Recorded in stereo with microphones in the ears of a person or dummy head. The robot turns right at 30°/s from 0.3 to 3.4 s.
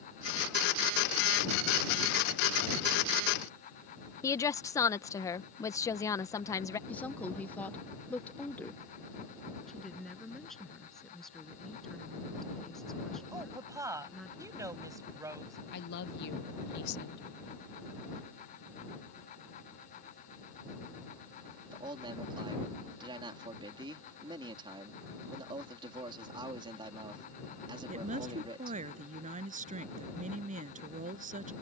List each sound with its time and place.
4.2 s a woman speaking: 20° left (ahead or behind)
6.9 s a woman speaking: 10° left (ahead or behind)
9.7 s a woman speaking: 5° left (ahead or behind)
13.3 s a woman speaking: 15° right (ahead or behind)
15.7 s a woman speaking: 60° left (ahead or behind)
21.7 s a man speaking: 30° right (ahead or behind)
27.9 s a woman speaking: 40° right (ahead or behind)